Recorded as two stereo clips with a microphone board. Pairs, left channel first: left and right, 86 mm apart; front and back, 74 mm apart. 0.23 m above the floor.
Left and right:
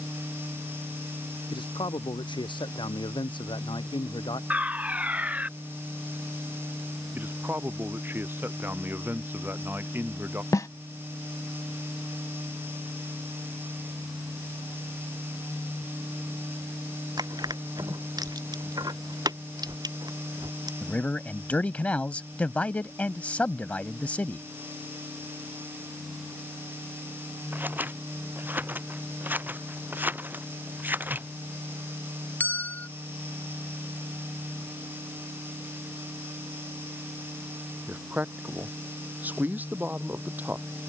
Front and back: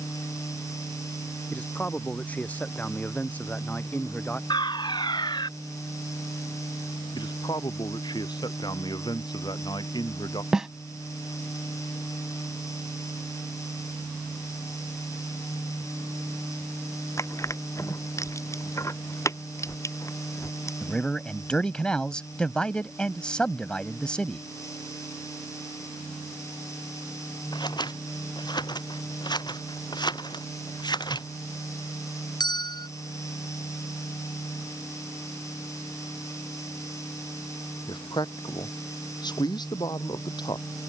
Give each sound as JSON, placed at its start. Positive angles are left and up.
{"t": 1.5, "sound": "a man speaking", "azimuth_deg": 70}
{"t": 4.5, "sound": "a fire alarm", "azimuth_deg": -15}
{"t": 7.1, "sound": "a man speaking", "azimuth_deg": -25}
{"t": 10.5, "sound": "a snare drum", "azimuth_deg": 100}
{"t": 17.2, "sound": "crushing", "azimuth_deg": -50}
{"t": 20.8, "sound": "a man speaking", "azimuth_deg": 50}
{"t": 27.5, "sound": "scissors", "azimuth_deg": -20}
{"t": 32.4, "sound": "a bell", "azimuth_deg": 20}
{"t": 37.9, "sound": "a man speaking", "azimuth_deg": -20}